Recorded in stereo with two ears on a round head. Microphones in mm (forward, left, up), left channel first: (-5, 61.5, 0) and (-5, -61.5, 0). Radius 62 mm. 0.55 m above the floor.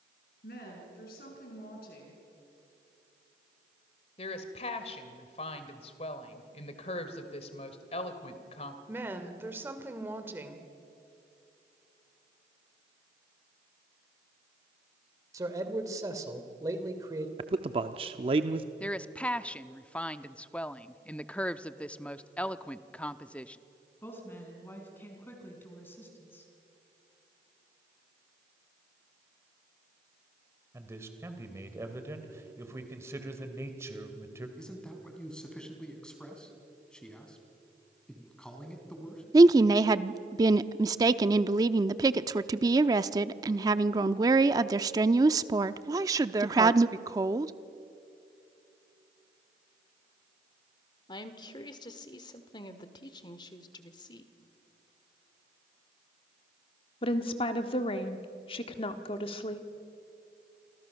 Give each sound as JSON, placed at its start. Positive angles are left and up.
{"t": 0.4, "sound": "a woman speaking", "side_deg": 75, "distance_m": 6.5}
{"t": 4.2, "sound": "a woman speaking", "side_deg": 45, "distance_m": 2.0}
{"t": 8.9, "sound": "a woman speaking", "side_deg": -15, "distance_m": 2.5}
{"t": 15.3, "sound": "a man speaking", "side_deg": -25, "distance_m": 2.5}
{"t": 17.4, "sound": "a man speaking", "side_deg": -40, "distance_m": 0.7}
{"t": 18.8, "sound": "a woman speaking", "side_deg": 10, "distance_m": 0.6}
{"t": 24.0, "sound": "a woman speaking", "side_deg": 15, "distance_m": 5.0}
{"t": 30.7, "sound": "a man speaking", "side_deg": -20, "distance_m": 2.5}
{"t": 34.6, "sound": "a man speaking", "side_deg": 5, "distance_m": 3.5}
{"t": 39.3, "sound": "a woman speaking", "side_deg": -25, "distance_m": 0.7}
{"t": 45.9, "sound": "a woman speaking", "side_deg": -25, "distance_m": 0.7}
{"t": 51.1, "sound": "a woman speaking", "side_deg": 30, "distance_m": 1.7}
{"t": 57.0, "sound": "a woman speaking", "side_deg": 40, "distance_m": 1.5}